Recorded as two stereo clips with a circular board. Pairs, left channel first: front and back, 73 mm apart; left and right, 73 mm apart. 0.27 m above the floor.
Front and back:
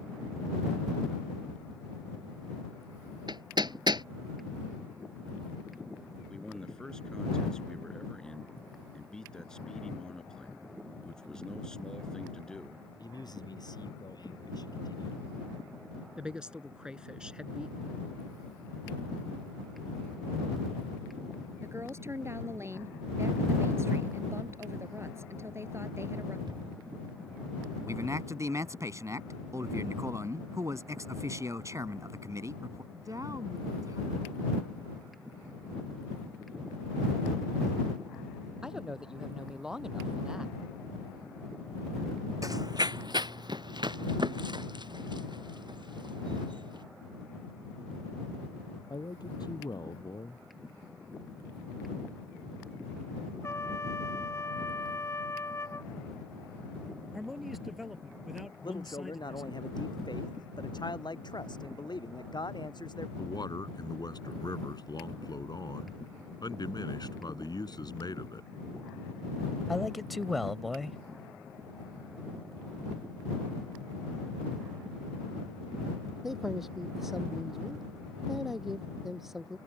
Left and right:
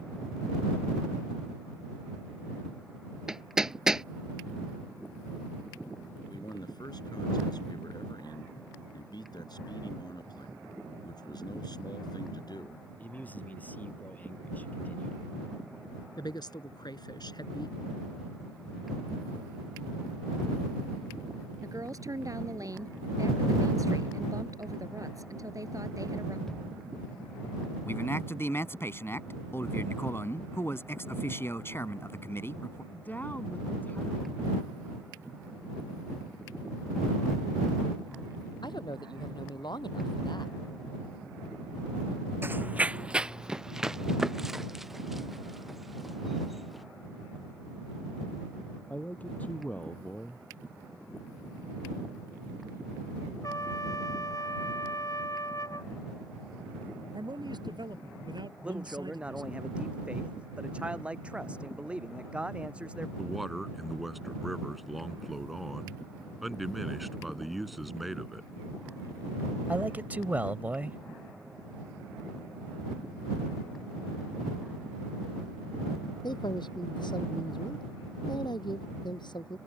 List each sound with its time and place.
3.3 s hammering: 170° right
6.3 s a man speaking: 80° left
13.0 s a man speaking: 25° left
16.2 s a woman speaking: 100° left
21.6 s a woman speaking: 130° right
26.5 s a thud: 175° left
27.9 s a man speaking: 140° left
32.9 s a woman speaking: 155° left
38.6 s a man speaking: 100° left
42.4 s running footsteps: 145° right; by 46.8 s straight behind
48.9 s a man speaking: 20° left
53.4 s a trumpet: 50° left
57.1 s a man speaking: 95° right
58.6 s a man speaking: 15° right
63.2 s a man speaking: straight ahead
69.7 s a man speaking: 90° right
76.2 s a man speaking: 95° left